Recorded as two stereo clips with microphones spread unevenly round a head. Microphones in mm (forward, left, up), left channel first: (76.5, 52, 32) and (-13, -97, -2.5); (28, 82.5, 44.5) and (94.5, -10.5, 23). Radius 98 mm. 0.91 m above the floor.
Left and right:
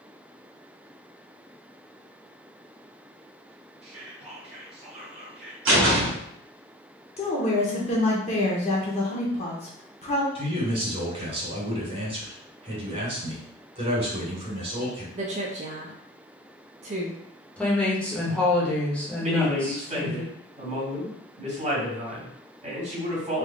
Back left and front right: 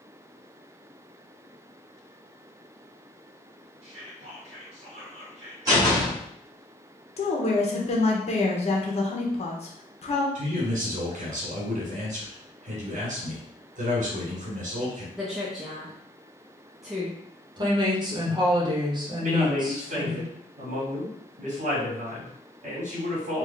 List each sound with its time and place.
3.8 s whispering: 80° right, 1.1 m
5.7 s a door slam: 125° right, 1.4 m
7.2 s a woman speaking: 115° left, 0.9 m
10.3 s a man speaking: 65° right, 1.9 m
15.2 s a woman speaking: 130° right, 0.6 m
17.6 s a woman speaking: 35° right, 1.3 m
19.2 s a man speaking: 70° right, 1.9 m